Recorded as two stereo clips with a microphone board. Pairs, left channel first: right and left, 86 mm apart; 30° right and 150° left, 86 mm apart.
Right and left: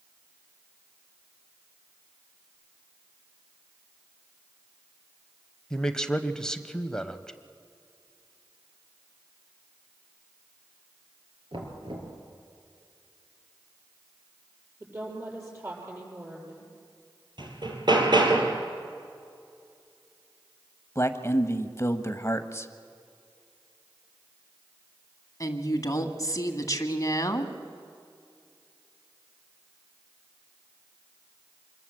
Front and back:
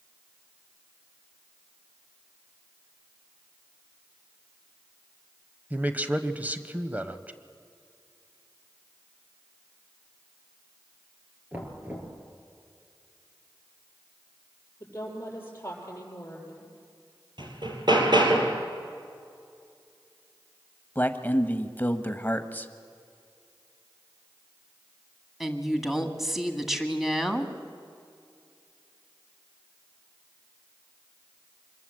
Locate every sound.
5.7 s a man speaking: 165° right, 1.1 m
11.5 s knocking: 80° left, 4 m
14.8 s a woman speaking: 35° left, 7 m
17.4 s hammering: 120° left, 3 m
20.9 s a man speaking: 80° right, 1.1 m
25.4 s a woman speaking: 125° right, 1.7 m